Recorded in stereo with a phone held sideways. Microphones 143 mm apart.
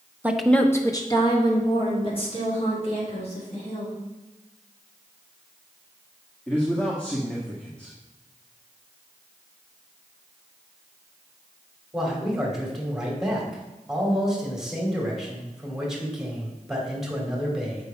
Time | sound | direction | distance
0.2 | a woman speaking | 10° right (ahead or behind) | 0.8 m
6.5 | a man speaking | 5° left (ahead or behind) | 1.5 m
11.9 | a man speaking | 5° right (ahead or behind) | 2.5 m